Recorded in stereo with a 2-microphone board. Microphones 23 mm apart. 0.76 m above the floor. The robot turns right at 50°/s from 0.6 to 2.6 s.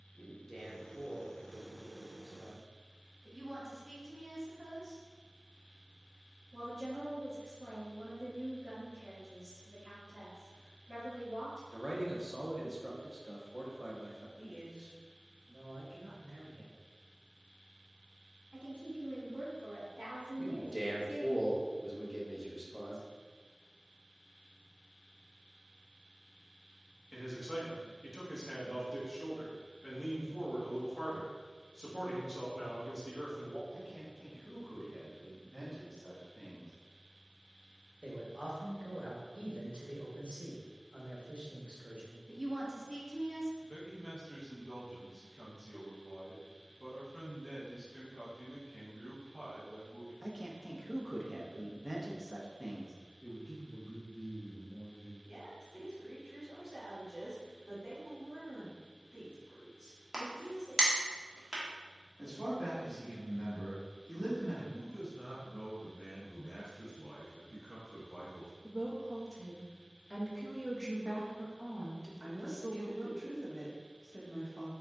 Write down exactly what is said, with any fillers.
Be damn cool if they did some stuff. If you want to speak to me, I suppose? While the general was explaining one of the new gun carriages to the Countess, Beverly walked. The writing of solid instructive stuff fortified by he is. No, I cannot marry him. I can keep you in work for a thousand you years. You damn fool, was McGinley's response. In his excitement, he took his hand off Dick's shoulder and leaned forward a little farther, supporting himself now against the earthen wall. I can't think who could have invented such things. They would often go out even to the open sea on their fishing excursion. You want to speak to me, yes? Begging Master's indulgence, Council replied, but our friend Ned is concocting a kangaroo pie that will... I can't think who could have invented such things. They would give them a good meal in the morning. Yes, these creatures are savages, but they will learn these fruits. As far back as he can remember, he lived in a... Who does not know the man who Master's life had become so vital? Bo halted, and Kilio drew back her arm to... I must give a little truth of it, said my father.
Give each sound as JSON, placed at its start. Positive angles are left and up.
{"t": 0.2, "sound": "a man speaking", "azimuth_deg": -5, "distance_m": 0.8}
{"t": 3.2, "sound": "a woman speaking", "side_deg": -10, "distance_m": 1.2}
{"t": 6.5, "sound": "a woman speaking", "side_deg": -20, "distance_m": 1.7}
{"t": 11.7, "sound": "a man speaking", "side_deg": 15, "distance_m": 0.6}
{"t": 14.4, "sound": "a man speaking", "side_deg": -25, "distance_m": 1.1}
{"t": 18.5, "sound": "a woman speaking", "side_deg": -45, "distance_m": 1.3}
{"t": 20.4, "sound": "a man speaking", "side_deg": 5, "distance_m": 0.9}
{"t": 27.1, "sound": "a man speaking", "side_deg": 10, "distance_m": 1.2}
{"t": 33.7, "sound": "a man speaking", "side_deg": 20, "distance_m": 1.6}
{"t": 38.0, "sound": "a man speaking", "side_deg": -40, "distance_m": 0.8}
{"t": 42.3, "sound": "a woman speaking", "side_deg": -10, "distance_m": 0.6}
{"t": 43.6, "sound": "a man speaking", "side_deg": 15, "distance_m": 0.8}
{"t": 50.2, "sound": "a man speaking", "side_deg": -10, "distance_m": 0.5}
{"t": 53.2, "sound": "a man speaking", "side_deg": -15, "distance_m": 0.6}
{"t": 55.3, "sound": "a woman speaking", "side_deg": -15, "distance_m": 1.8}
{"t": 60.1, "sound": "a crack", "side_deg": -20, "distance_m": 0.8}
{"t": 62.2, "sound": "a man speaking", "side_deg": 15, "distance_m": 1.4}
{"t": 64.7, "sound": "a man speaking", "side_deg": 25, "distance_m": 0.8}
{"t": 68.6, "sound": "a woman speaking", "side_deg": 5, "distance_m": 0.8}
{"t": 72.2, "sound": "a woman speaking", "side_deg": 0, "distance_m": 1.1}